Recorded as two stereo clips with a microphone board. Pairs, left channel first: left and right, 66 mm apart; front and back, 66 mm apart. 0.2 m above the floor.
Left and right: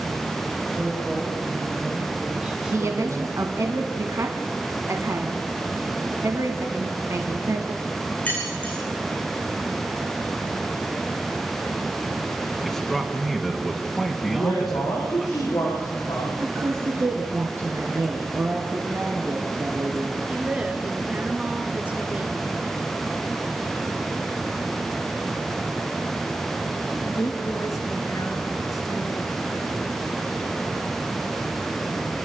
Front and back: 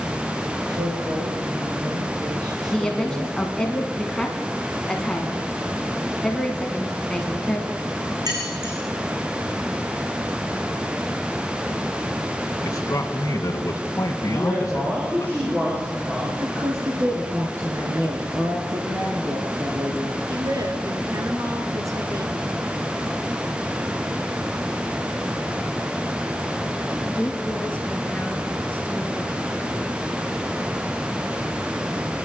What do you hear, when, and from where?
0.7 s a man speaking: 175° right, 6 m; by 3.7 s 160° right, 8 m
2.7 s a woman speaking: 75° right, 1.9 m
8.2 s keys jangling: 160° left, 8.5 m
12.7 s a man speaking: 5° right, 1.8 m
14.3 s a woman speaking: 125° left, 9 m
16.4 s a woman speaking: 135° right, 4 m
20.3 s a woman speaking: 155° right, 2.5 m
27.0 s a woman speaking: 65° left, 2.5 m